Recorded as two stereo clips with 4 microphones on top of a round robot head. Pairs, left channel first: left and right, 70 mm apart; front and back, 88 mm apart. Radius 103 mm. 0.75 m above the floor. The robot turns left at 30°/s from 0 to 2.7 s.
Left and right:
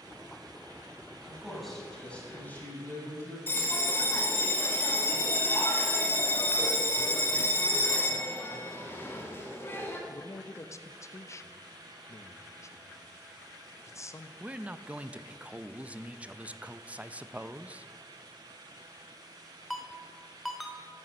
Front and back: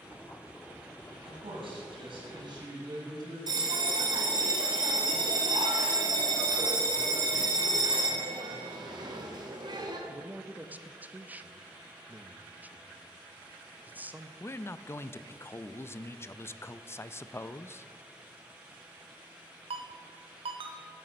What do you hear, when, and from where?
1.2 s a man speaking: 170° right, 5.5 m; by 3.4 s 145° left, 5.5 m
3.5 s a bell: 145° left, 2 m
10.1 s a man speaking: 115° left, 0.8 m
14.4 s a man speaking: 35° right, 0.5 m
19.7 s a ringtone: straight behind, 1.4 m